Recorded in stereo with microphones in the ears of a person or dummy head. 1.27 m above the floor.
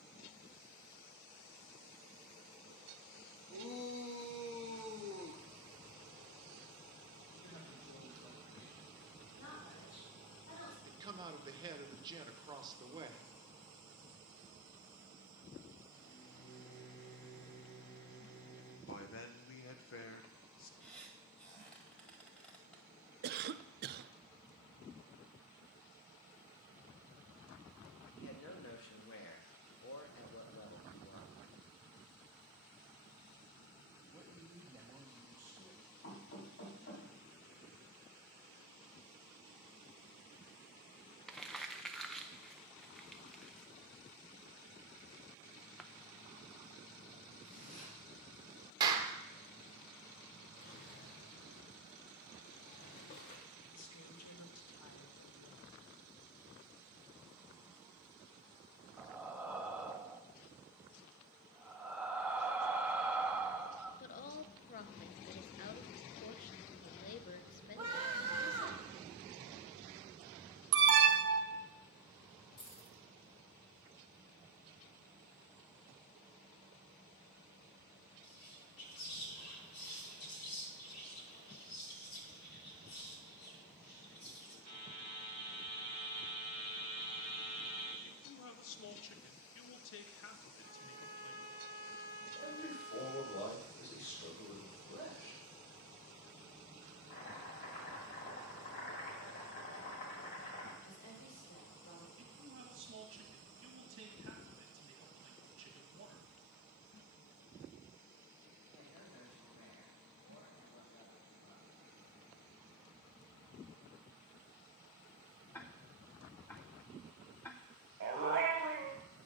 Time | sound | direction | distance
3.5 | a shout | 70° left (ahead or behind) | 2.5 m
7.3 | a man speaking | 70° left (ahead or behind) | 2.5 m
9.4 | a woman speaking | 60° left (ahead or behind) | 5.5 m
10.8 | a man speaking | 25° right (ahead or behind) | 1.0 m
15.9 | a microwave | 20° left (ahead or behind) | 2 m
18.9 | a man speaking | 55° left (ahead or behind) | 0.9 m
20.8 | a squeak | 5° left (ahead or behind) | 1.6 m
23.2 | a cough | 50° right (ahead or behind) | 0.5 m
28.2 | a man speaking | 70° left (ahead or behind) | 1.5 m
34.1 | a man speaking | 10° right (ahead or behind) | 1.1 m
36.0 | knocking | 75° left (ahead or behind) | 5.5 m
41.3 | crumpling | centre (ahead or behind) | 0.6 m
47.4 | a zipper | 60° left (ahead or behind) | 4 m
48.8 | a clap | 25° right (ahead or behind) | 1.0 m
50.6 | a drawer | 50° left (ahead or behind) | 1.3 m
53.7 | a woman speaking | 80° left | 1.2 m
59.0 | breathing | 5° right (ahead or behind) | 0.7 m
64.0 | a woman speaking | 45° left (ahead or behind) | 0.6 m
67.8 | a scream | 30° right (ahead or behind) | 0.8 m
70.7 | an alarm | 55° right (ahead or behind) | 1.0 m
72.6 | keys jangling | 50° left (ahead or behind) | 2.5 m
78.2 | whispering | 55° left (ahead or behind) | 3 m
84.7 | a buzzer | 40° left (ahead or behind) | 2.5 m
88.0 | a man speaking | 65° left (ahead or behind) | 0.7 m
90.6 | a trumpet | 65° left (ahead or behind) | 4 m
92.3 | a man speaking | 85° left | 4.5 m
97.1 | chopping | 50° left (ahead or behind) | 2.5 m
100.8 | a woman speaking | 80° left | 5.5 m
102.2 | a man speaking | 55° right (ahead or behind) | 1.3 m
108.7 | a man speaking | 75° left (ahead or behind) | 4 m
115.5 | ticking | 10° left (ahead or behind) | 0.8 m
118.0 | a dog barking | 45° right (ahead or behind) | 1.3 m